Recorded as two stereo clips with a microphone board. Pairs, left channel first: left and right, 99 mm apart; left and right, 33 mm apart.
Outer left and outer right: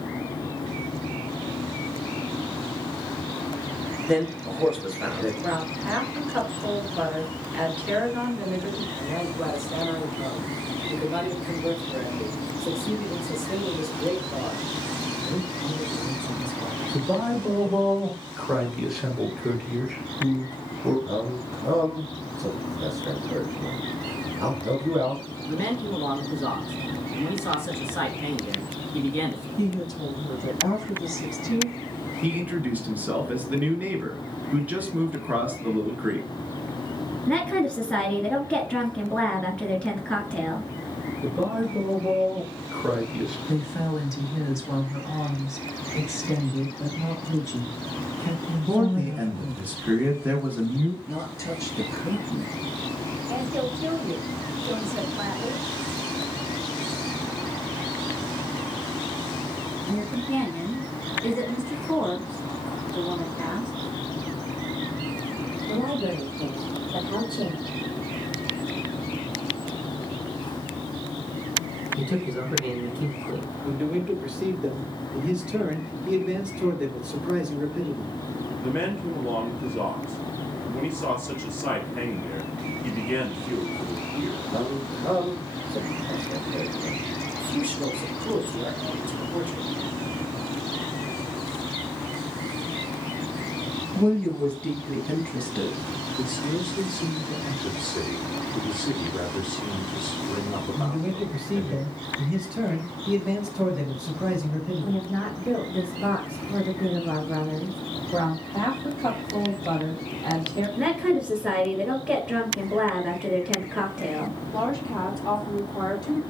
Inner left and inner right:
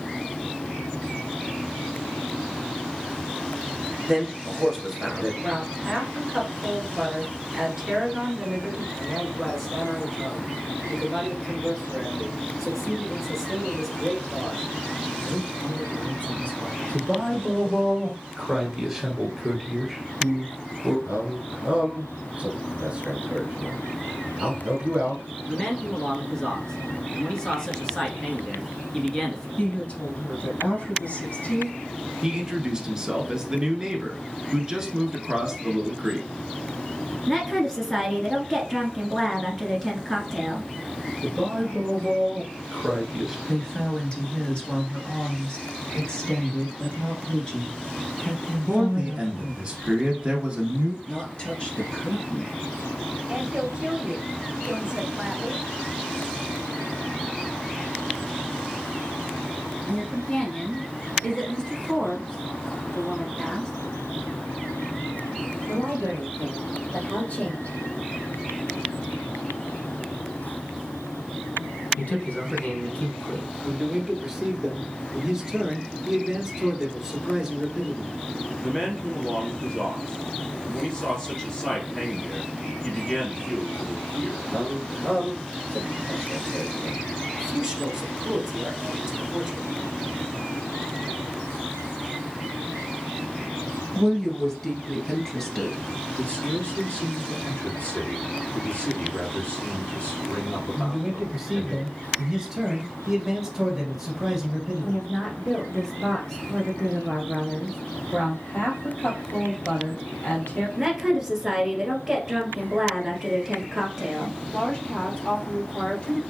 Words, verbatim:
Then a horse was found. It. Well, half a cupful of butter, add tarragon vinegar to and now glass down on the drum. You could not even converse correctly. Succeeded in sustaining this great cause. Goodbye, Bobo, cried the assembled courtiers, who were come. So that's French. I'll help you out. The man came along with his ox, and when he saw such a sight hanging there, he began to He had told her that after the sixteenth, he introduced himself as the new neighbor who'd just moved across the little creek. In that kind of society, they don't get drunk and blab after their tenth cocktail. Goodbye, Bobo, cried the They fell into his while her arms, extended but not rigid, kept him Toward the end of this period, there was a mute not touch the curtain. And he'll kill you, John said flatly. And your companion, is it Mister Forbes? The woman asked. The library thing, but how changed? He took his upper hand and took quick. When De Winter perceived them, in his turn, he advanced toward them with surprising rapidity. The man came along with his ox, and when he saw such a sight hanging there, he began to feel a little fear. Come, come, said the professor. Few strokes of cruelty are always proportionate. William was deeply interested. It scarcely seemed to enter the city, for the city rather seemed to spring up about him. When De Winter perceived them, in his turn, he advanced toward them with surprising rapidity. We have not built this box for the good of our brothers. Brown half a cupful of butter, add tarragon. In that kind of society, they don't get drunk and blab after their tenth cocktail. Large cats often require two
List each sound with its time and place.
4.1 s a man speaking: 5° right (ahead or behind), 1.3 m
5.4 s a woman speaking: 15° right (ahead or behind), 1.6 m
8.9 s a man speaking: centre (ahead or behind), 1.5 m
15.2 s a man speaking: 60° left (ahead or behind), 2 m
16.9 s a man speaking: centre (ahead or behind), 1.6 m
21.1 s a man speaking: 35° right (ahead or behind), 1.4 m
25.5 s a man speaking: 25° left (ahead or behind), 1.6 m
29.6 s a woman speaking: 45° left (ahead or behind), 2.5 m
32.2 s a man speaking: 15° right (ahead or behind), 1.1 m
37.3 s a woman speaking: 10° left (ahead or behind), 1.4 m
41.2 s a man speaking: 5° right (ahead or behind), 1.3 m
43.5 s a woman speaking: 30° left (ahead or behind), 1.5 m
48.7 s a man speaking: 20° right (ahead or behind), 1.1 m
51.1 s a woman speaking: 30° left (ahead or behind), 2 m
53.3 s a woman speaking: 30° right (ahead or behind), 1.2 m
59.9 s a woman speaking: 25° left (ahead or behind), 1.6 m
65.7 s a woman speaking: 45° left (ahead or behind), 2 m
72.0 s a man speaking: 60° left (ahead or behind), 3 m
73.6 s a man speaking: 10° right (ahead or behind), 1.4 m
78.6 s a man speaking: 25° left (ahead or behind), 1.9 m
84.5 s a man speaking: 45° left (ahead or behind), 2 m
87.3 s a man speaking: 15° right (ahead or behind), 1.3 m
94.0 s a woman speaking: 10° left (ahead or behind), 1.5 m
96.2 s a man speaking: 50° left (ahead or behind), 2.5 m
100.8 s a man speaking: 10° right (ahead or behind), 1.8 m
104.8 s a woman speaking: 15° left (ahead or behind), 1.1 m
108.1 s a woman speaking: 45° left (ahead or behind), 2 m
110.8 s a woman speaking: 5° right (ahead or behind), 1.3 m
114.5 s a woman speaking: 45° left (ahead or behind), 2 m